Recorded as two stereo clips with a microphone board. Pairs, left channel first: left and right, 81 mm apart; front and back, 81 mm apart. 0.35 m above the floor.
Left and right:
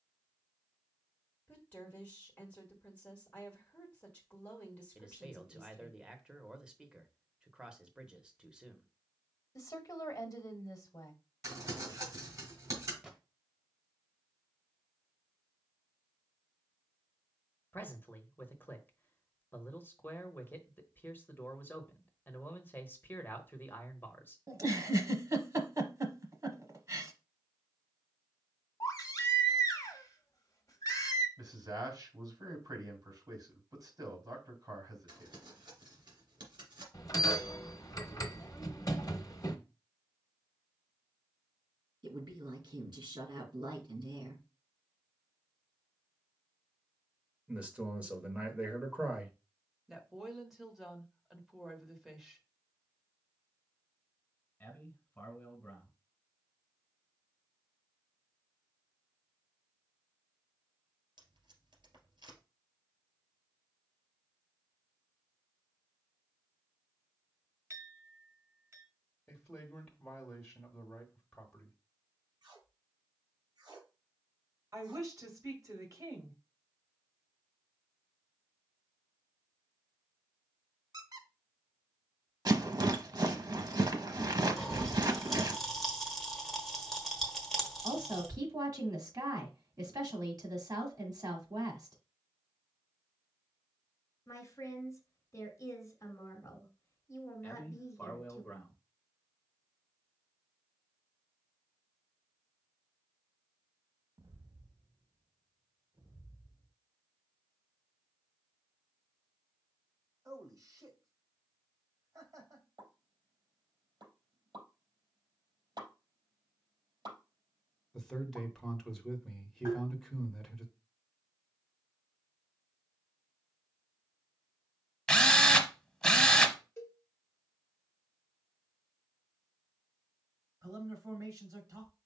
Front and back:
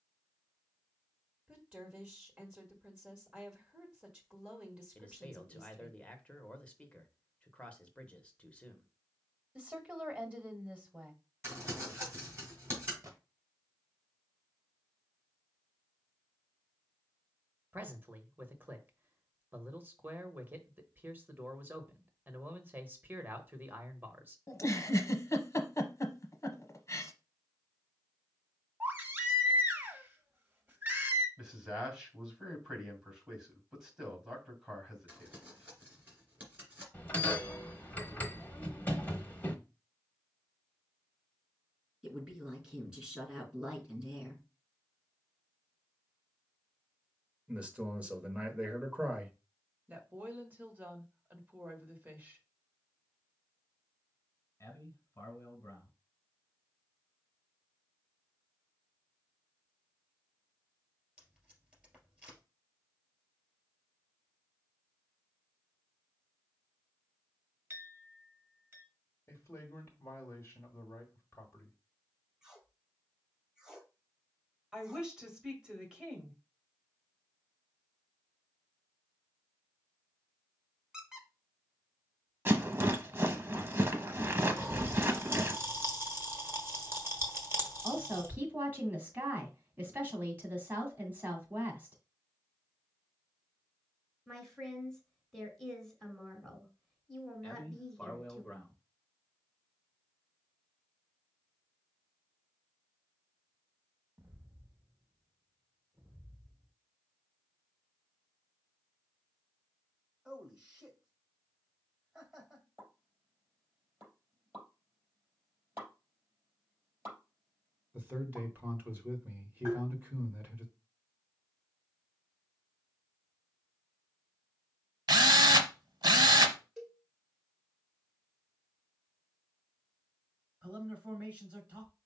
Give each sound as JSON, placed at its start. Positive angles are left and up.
{"t": 1.5, "sound": "a woman speaking", "azimuth_deg": 125, "distance_m": 1.4}
{"t": 5.0, "sound": "a man speaking", "azimuth_deg": -35, "distance_m": 0.8}
{"t": 9.6, "sound": "a woman speaking", "azimuth_deg": 115, "distance_m": 1.3}
{"t": 11.4, "sound": "crumpling", "azimuth_deg": -125, "distance_m": 3.0}
{"t": 13.0, "sound": "a gunshot", "azimuth_deg": -170, "distance_m": 1.2}
{"t": 17.7, "sound": "a man speaking", "azimuth_deg": 135, "distance_m": 1.0}
{"t": 24.5, "sound": "a giggle", "azimuth_deg": -50, "distance_m": 0.8}
{"t": 28.8, "sound": "a baby crying", "azimuth_deg": 120, "distance_m": 1.0}
{"t": 31.4, "sound": "a man speaking", "azimuth_deg": -105, "distance_m": 2.5}
{"t": 35.1, "sound": "crumpling", "azimuth_deg": -110, "distance_m": 2.5}
{"t": 36.9, "sound": "a bell", "azimuth_deg": 65, "distance_m": 1.0}
{"t": 42.0, "sound": "a woman speaking", "azimuth_deg": -105, "distance_m": 3.5}
{"t": 47.5, "sound": "a man speaking", "azimuth_deg": -140, "distance_m": 0.9}
{"t": 49.9, "sound": "a woman speaking", "azimuth_deg": -170, "distance_m": 1.1}
{"t": 54.6, "sound": "a man speaking", "azimuth_deg": 30, "distance_m": 1.7}
{"t": 61.2, "sound": "tape being pulled", "azimuth_deg": -105, "distance_m": 2.0}
{"t": 67.7, "sound": "a clink", "azimuth_deg": -135, "distance_m": 1.2}
{"t": 69.3, "sound": "a man speaking", "azimuth_deg": 25, "distance_m": 1.2}
{"t": 72.4, "sound": "tape being pulled", "azimuth_deg": -100, "distance_m": 3.0}
{"t": 74.7, "sound": "a woman speaking", "azimuth_deg": -100, "distance_m": 1.9}
{"t": 80.9, "sound": "a squeak", "azimuth_deg": -100, "distance_m": 1.2}
{"t": 82.5, "sound": "a rattle", "azimuth_deg": -120, "distance_m": 0.6}
{"t": 84.6, "sound": "a pop", "azimuth_deg": 180, "distance_m": 1.3}
{"t": 87.8, "sound": "a woman speaking", "azimuth_deg": -115, "distance_m": 2.0}
{"t": 94.3, "sound": "a woman speaking", "azimuth_deg": 80, "distance_m": 1.7}
{"t": 97.4, "sound": "a man speaking", "azimuth_deg": 65, "distance_m": 0.8}
{"t": 104.2, "sound": "footsteps", "azimuth_deg": -115, "distance_m": 0.7}
{"t": 110.2, "sound": "a man speaking", "azimuth_deg": -105, "distance_m": 2.0}
{"t": 112.8, "sound": "a pop", "azimuth_deg": -120, "distance_m": 4.0}
{"t": 117.9, "sound": "a man speaking", "azimuth_deg": 170, "distance_m": 1.1}
{"t": 119.7, "sound": "tapping", "azimuth_deg": -125, "distance_m": 3.0}
{"t": 125.1, "sound": "a drill", "azimuth_deg": 170, "distance_m": 0.9}
{"t": 126.8, "sound": "a cowbell", "azimuth_deg": 95, "distance_m": 1.5}
{"t": 130.6, "sound": "a man speaking", "azimuth_deg": -115, "distance_m": 2.0}